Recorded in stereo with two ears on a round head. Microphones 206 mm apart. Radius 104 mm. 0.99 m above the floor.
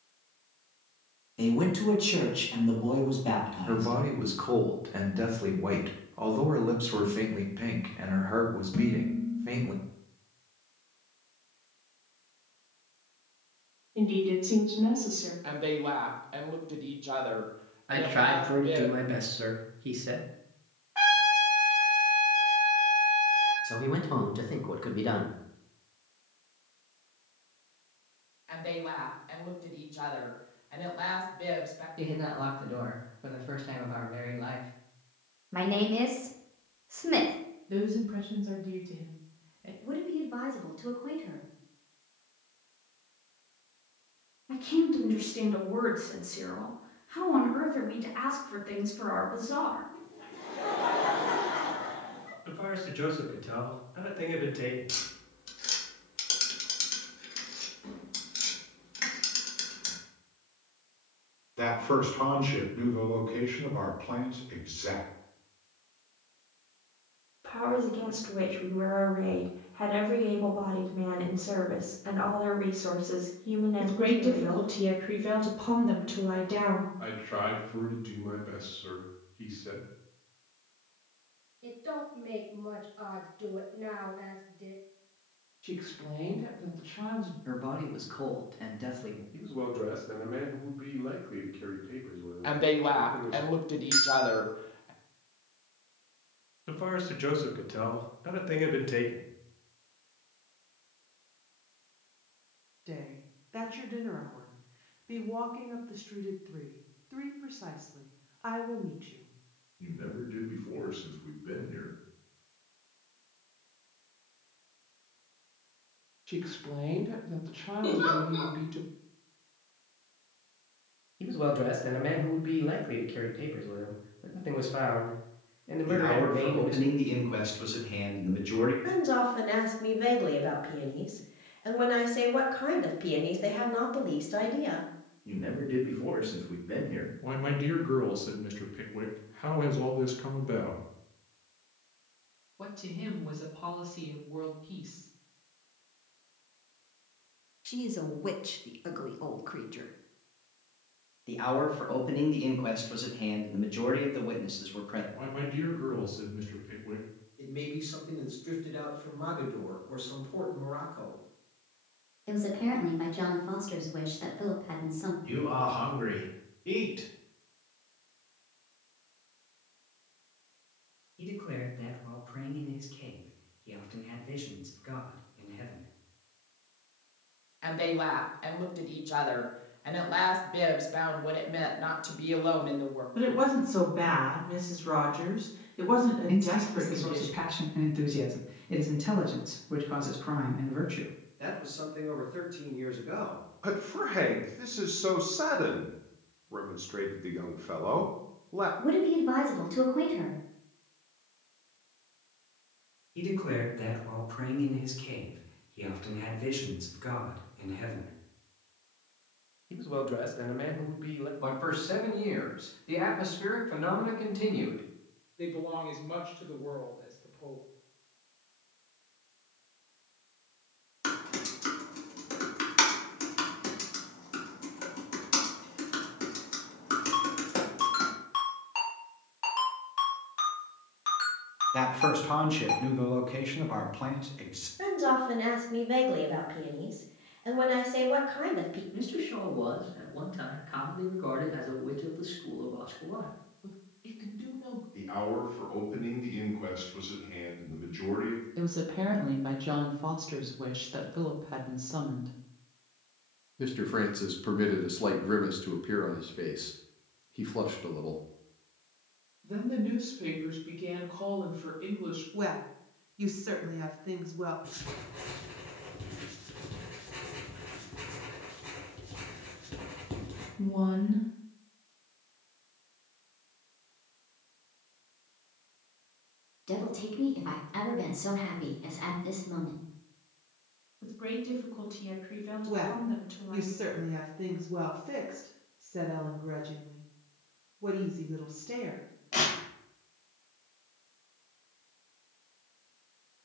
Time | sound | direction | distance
1.4 | a man speaking | 25° left (ahead or behind) | 1.0 m
3.7 | a man speaking | 10° right (ahead or behind) | 0.7 m
8.7 | dishes clattering | centre (ahead or behind) | 2.5 m
13.9 | a woman speaking | 30° right (ahead or behind) | 2 m
15.4 | a woman speaking | 25° right (ahead or behind) | 0.7 m
17.9 | a man speaking | 55° right (ahead or behind) | 0.6 m
20.9 | a trumpet | 10° right (ahead or behind) | 2 m
23.6 | a man speaking | 20° left (ahead or behind) | 0.6 m
28.5 | a woman speaking | 45° left (ahead or behind) | 1.4 m
32.0 | a man speaking | 20° right (ahead or behind) | 0.9 m
35.5 | a woman speaking | 10° right (ahead or behind) | 0.7 m
37.7 | a woman speaking | 40° right (ahead or behind) | 0.8 m
39.8 | a woman speaking | 15° left (ahead or behind) | 1.0 m
44.5 | a woman speaking | 35° left (ahead or behind) | 1.7 m
49.9 | laughter | 50° left (ahead or behind) | 1.2 m
52.5 | a man speaking | 65° left (ahead or behind) | 2 m
54.9 | tapping | 45° left (ahead or behind) | 0.9 m
61.6 | a man speaking | 55° left (ahead or behind) | 2.5 m
67.4 | a woman speaking | 45° left (ahead or behind) | 1.6 m
73.8 | a woman speaking | centre (ahead or behind) | 1.1 m
77.0 | a man speaking | 20° left (ahead or behind) | 1.6 m
81.6 | a woman speaking | 55° right (ahead or behind) | 1.3 m
85.6 | a woman speaking | 40° left (ahead or behind) | 1.6 m
87.5 | a man speaking | 5° left (ahead or behind) | 1.1 m
89.3 | a man speaking | 15° left (ahead or behind) | 1.1 m
92.4 | a woman speaking | 25° left (ahead or behind) | 0.6 m
93.9 | a bell | 15° right (ahead or behind) | 0.9 m
96.7 | a man speaking | 50° left (ahead or behind) | 0.8 m
102.9 | a woman speaking | 10° right (ahead or behind) | 0.6 m
109.8 | a man speaking | 85° left | 1.4 m
116.3 | a woman speaking | centre (ahead or behind) | 0.7 m
117.8 | a giggle | 55° left (ahead or behind) | 1.3 m
121.2 | a man speaking | 25° left (ahead or behind) | 0.7 m
125.9 | a man speaking | 60° left (ahead or behind) | 1.5 m
128.8 | a woman speaking | 40° left (ahead or behind) | 1.0 m
135.2 | a man speaking | 10° left (ahead or behind) | 1.4 m
137.2 | a man speaking | 55° left (ahead or behind) | 0.9 m
142.6 | a woman speaking | 5° left (ahead or behind) | 1.6 m
147.7 | a woman speaking | 40° left (ahead or behind) | 0.6 m
151.3 | a man speaking | 20° left (ahead or behind) | 0.7 m
155.1 | a man speaking | 40° left (ahead or behind) | 2.0 m
157.4 | a man speaking | 60° left (ahead or behind) | 2 m
162.3 | a woman speaking | 10° left (ahead or behind) | 1.1 m
165.2 | a man speaking | 10° left (ahead or behind) | 1.8 m
171.2 | a man speaking | 55° left (ahead or behind) | 1.4 m
177.6 | a woman speaking | 50° left (ahead or behind) | 0.9 m
183.2 | a woman speaking | 10° left (ahead or behind) | 1.7 m
186.3 | a man speaking | 5° right (ahead or behind) | 1.2 m
191.4 | a man speaking | 45° right (ahead or behind) | 1.6 m
193.6 | a man speaking | 10° right (ahead or behind) | 0.5 m
198.8 | a woman speaking | 10° left (ahead or behind) | 1.4 m
203.2 | a man speaking | 65° left (ahead or behind) | 1.6 m
209.7 | a man speaking | 25° left (ahead or behind) | 0.7 m
211.4 | a man speaking | 75° left (ahead or behind) | 1.6 m
215.4 | a woman speaking | 50° left (ahead or behind) | 2 m
221.0 | typing on a keyboard | 40° left (ahead or behind) | 1.0 m
227.1 | a ringtone | 90° left | 1.6 m
231.7 | a man speaking | centre (ahead or behind) | 0.8 m
234.8 | a woman speaking | 30° right (ahead or behind) | 0.9 m
238.9 | a man speaking | 55° left (ahead or behind) | 2 m
243.6 | a woman speaking | 45° left (ahead or behind) | 1.2 m
244.9 | a man speaking | 50° left (ahead or behind) | 1.9 m
248.6 | a woman speaking | 20° right (ahead or behind) | 0.6 m
253.6 | a man speaking | 20° left (ahead or behind) | 0.6 m
259.4 | a woman speaking | 25° right (ahead or behind) | 0.9 m
262.3 | a woman speaking | 70° right (ahead or behind) | 0.7 m
264.6 | writing | 10° right (ahead or behind) | 1.0 m
270.6 | a woman speaking | 25° left (ahead or behind) | 0.7 m
276.7 | a woman speaking | 60° left (ahead or behind) | 1.7 m
281.0 | a woman speaking | 15° left (ahead or behind) | 1.8 m
282.7 | a woman speaking | 30° right (ahead or behind) | 0.5 m
289.3 | tearing paper | 35° left (ahead or behind) | 0.7 m